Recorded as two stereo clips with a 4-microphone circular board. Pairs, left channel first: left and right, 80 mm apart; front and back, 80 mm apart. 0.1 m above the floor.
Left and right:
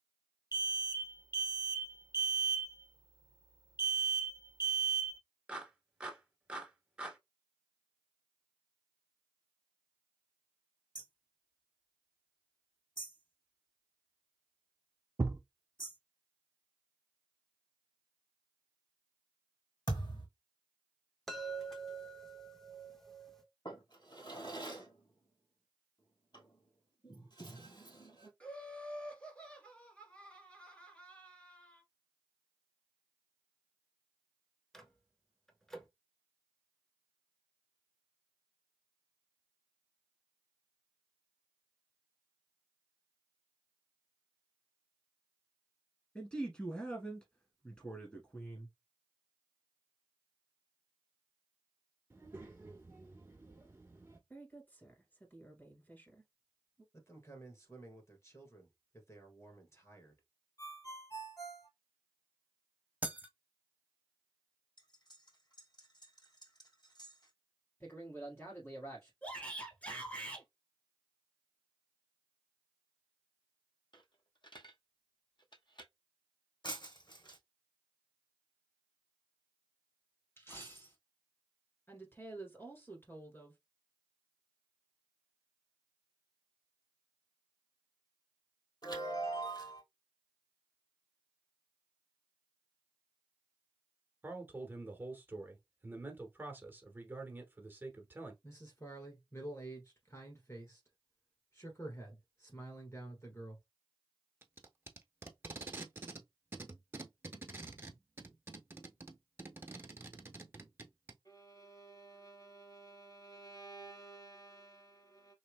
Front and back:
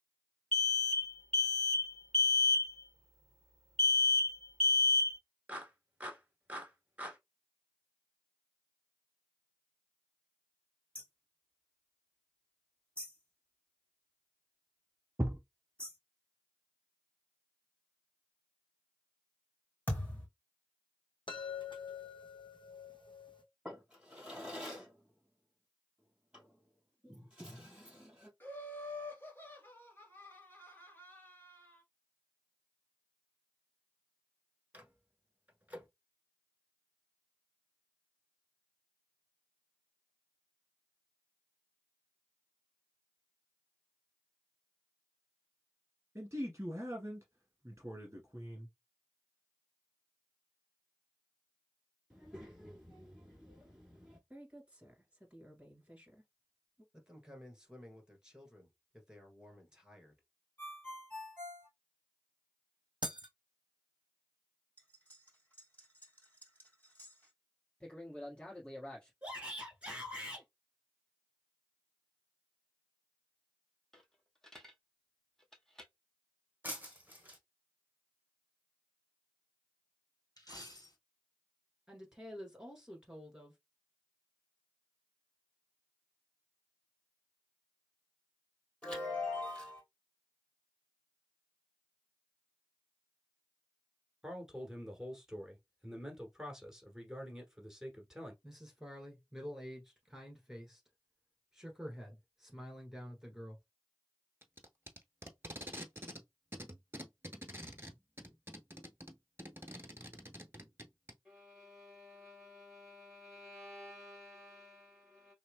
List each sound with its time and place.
0.5 s an alarm: 85° left, 2 m
5.5 s a clap: 145° right, 0.9 m
10.9 s hammering: 70° left, 1.5 m
15.2 s a thud: 130° right, 0.6 m
19.9 s a thud: 65° left, 2 m
21.3 s a chime: 5° left, 0.8 m
23.6 s a drawer: 100° left, 1.8 m
28.4 s laughter: 30° left, 1.7 m
34.7 s a microwave: 165° left, 1.0 m
46.1 s a man speaking: 155° left, 1.3 m
52.1 s a child speaking: 105° right, 0.8 m
54.3 s a woman speaking: 120° left, 1.3 m
56.9 s a man speaking: 105° left, 1.4 m
60.6 s a ringtone: 65° left, 2.5 m
63.0 s breaking glass: 160° right, 0.7 m
64.8 s cutlery clinking: 70° left, 2 m
67.8 s a man speaking: 65° left, 1.3 m
69.2 s a shout: 125° left, 1.2 m
73.9 s a dropped coin: 80° left, 0.8 m
76.6 s breaking glass: 110° left, 1.1 m
80.4 s a dropped coin: 30° left, 1.2 m
81.9 s a woman speaking: 105° left, 1.4 m
88.8 s a chime: 75° left, 2 m
94.2 s a man speaking: 105° right, 1.2 m
98.4 s a man speaking: 100° left, 1.3 m
104.4 s tape being pulled: 135° right, 0.7 m
111.2 s a violin: 85° left, 2.5 m